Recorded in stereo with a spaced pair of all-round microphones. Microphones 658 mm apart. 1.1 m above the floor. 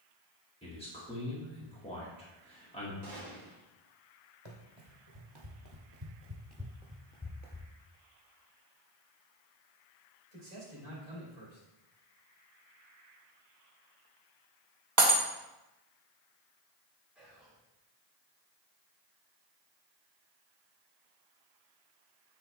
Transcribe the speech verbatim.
It is clean and quiet. I'm Success did not come at first.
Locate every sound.
0.6 s a man speaking: 10° left (ahead or behind), 1.7 m
3.0 s a gunshot: 75° right (ahead or behind), 2 m
4.5 s running footsteps: 45° right (ahead or behind), 2 m; by 7.7 s 20° left (ahead or behind), 1.3 m
10.3 s a man speaking: 80° right, 2.5 m
15.0 s breaking glass: 25° right (ahead or behind), 1.3 m
17.1 s whispering: centre (ahead or behind), 3.5 m